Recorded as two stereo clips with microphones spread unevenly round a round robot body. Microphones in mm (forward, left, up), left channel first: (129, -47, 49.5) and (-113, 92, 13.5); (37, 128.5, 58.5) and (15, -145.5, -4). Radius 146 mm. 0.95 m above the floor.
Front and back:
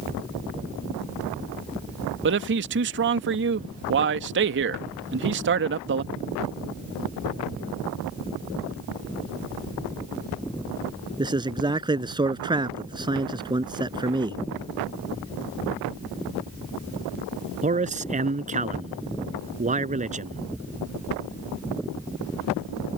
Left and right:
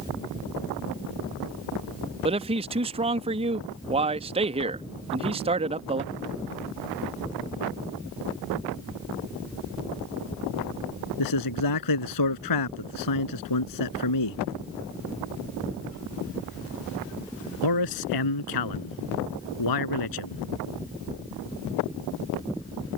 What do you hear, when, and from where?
2.2 s a man speaking: 160° right
11.2 s a man speaking: 75° left
17.6 s a man speaking: 85° left